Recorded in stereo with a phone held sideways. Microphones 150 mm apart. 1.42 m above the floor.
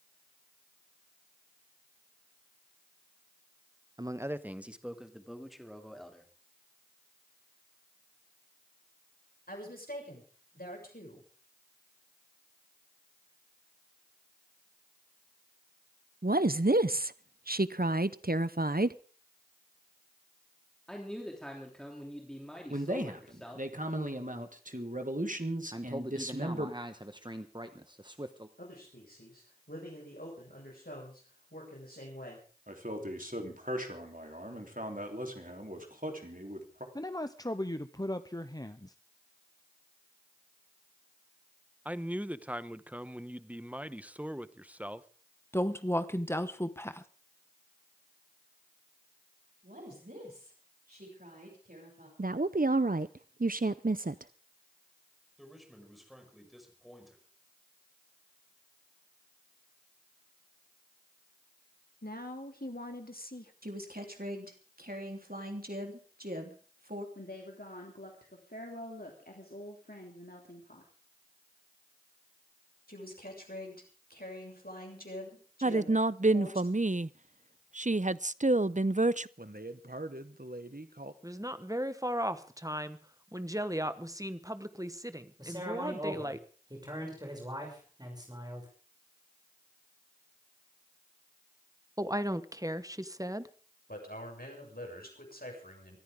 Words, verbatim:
Among other things, he spoke of the Boguchirovo elder. I was mistaken. There are two. What is this? She cried, terrified. I knew the time would come when you'd be mighty. When they happen, yourself. They commonly amount to revolutions I'm and told that dismember. Even now my eyes have a strange brightness, a swift. Other species, living in the open under stones, work in the same way. I felt a sudden pressure on my arm and found that Lessingham was clutching me with. Pro- and I must trouble you to put up your hands. I knew the time would come when you'd be mighty sore with yourself. Don't walk in doubtful path. What is this? She cried, terrified. That will be all right. You shan't miss it. Sir Richmond was frankly disappointed. Now he wanted to see her. She was catch-rigged, carrying flying jib, jib, for... When they were gone, Gluck took a farewell look at his old friend in the melting pot. She was catch-rigged, carrying flying jib, jib. Had it not been for me, she had still been virtuous. When they had parted, the lady called... It was not very far off the time when Jelliot was seen publicly sitting the in broad daylight. He turned to his wife and smiled. Oh, I don't care, she said. But our men of letters quit ciphering and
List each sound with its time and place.
4.0 s a man speaking: 25° right (ahead or behind), 0.7 m; by 6.3 s 5° left (ahead or behind), 3 m
9.5 s a woman speaking: 80° left, 7 m
16.2 s a woman speaking: 80° right, 0.7 m
20.9 s a man speaking: 5° left (ahead or behind), 3 m
22.7 s a man speaking: 60° right (ahead or behind), 1.6 m
25.7 s a man speaking: 30° right (ahead or behind), 0.9 m
28.6 s a man speaking: 85° left, 5.5 m
32.7 s a man speaking: 65° right (ahead or behind), 3.5 m
37.0 s a man speaking: 25° left (ahead or behind), 0.7 m
41.9 s a man speaking: 10° right (ahead or behind), 0.8 m
45.5 s a woman speaking: 15° left (ahead or behind), 1.0 m
49.6 s a woman speaking: 85° right, 7.5 m
52.2 s a woman speaking: 65° right (ahead or behind), 0.5 m
55.4 s a man speaking: centre (ahead or behind), 5 m
62.0 s a woman speaking: 80° left, 2.0 m
63.6 s a woman speaking: 80° right, 3.5 m
67.2 s a woman speaking: 85° left, 3 m
72.9 s a woman speaking: 90° left, 7 m
75.6 s a woman speaking: 55° right (ahead or behind), 0.5 m
79.4 s a man speaking: 80° right, 1.0 m
81.2 s a woman speaking: 25° right (ahead or behind), 1.1 m
85.4 s a man speaking: 25° right (ahead or behind), 6.5 m
92.0 s a woman speaking: 20° right (ahead or behind), 1.0 m
93.9 s a man speaking: 85° left, 7.5 m